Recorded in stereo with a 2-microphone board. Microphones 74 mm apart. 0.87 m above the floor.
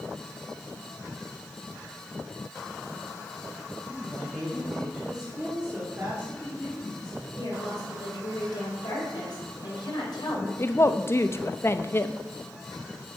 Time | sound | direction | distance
3.9 | a woman speaking | 15° left (ahead or behind) | 1.7 m
7.4 | a woman speaking | 70° left (ahead or behind) | 4 m
10.6 | a woman speaking | 40° left (ahead or behind) | 0.6 m